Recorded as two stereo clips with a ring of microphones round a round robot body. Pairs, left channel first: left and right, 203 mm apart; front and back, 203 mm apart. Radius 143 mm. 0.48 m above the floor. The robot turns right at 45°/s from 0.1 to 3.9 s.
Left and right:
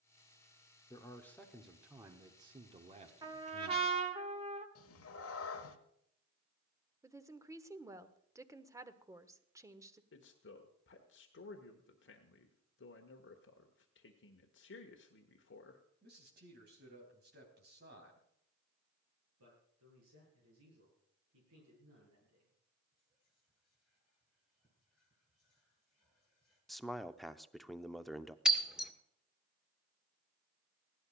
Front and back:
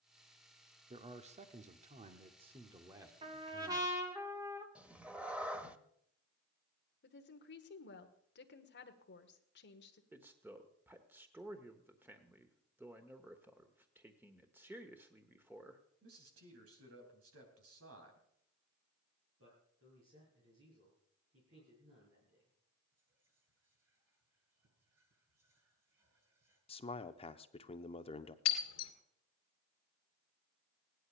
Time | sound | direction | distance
0.9 | a man speaking | 150° left | 1.3 m
3.2 | a trumpet | 145° right | 1.4 m
4.8 | a cat meowing | 95° left | 1.2 m
7.0 | a woman speaking | 20° right | 1.3 m
10.1 | a man speaking | 100° left | 1.2 m
16.0 | a man speaking | 145° right | 3.5 m
19.4 | a man speaking | 130° right | 9.5 m
22.9 | whispering | straight behind | 8.5 m
26.7 | a man speaking | straight ahead | 0.7 m
28.4 | breaking glass | 5° right | 2 m